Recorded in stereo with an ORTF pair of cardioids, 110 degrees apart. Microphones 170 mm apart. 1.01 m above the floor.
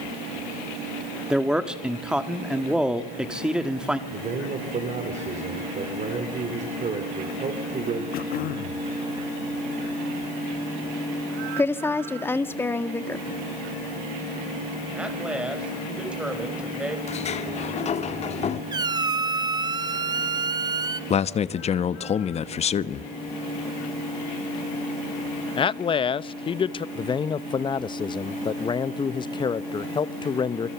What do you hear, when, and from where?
1.3 s a man speaking: 5° right, 2 m
4.1 s a man speaking: 45° right, 3.5 m
8.1 s throat clearing: 65° left, 1.9 m
11.6 s a woman speaking: 15° left, 1.7 m
14.9 s a man speaking: 5° right, 6.5 m
17.1 s a sliding door: 40° left, 2.5 m
18.7 s a squeak: 25° right, 1.0 m
21.1 s a man speaking: 40° left, 1.0 m
25.6 s a man speaking: 30° left, 0.7 m
26.9 s a man speaking: 30° left, 0.7 m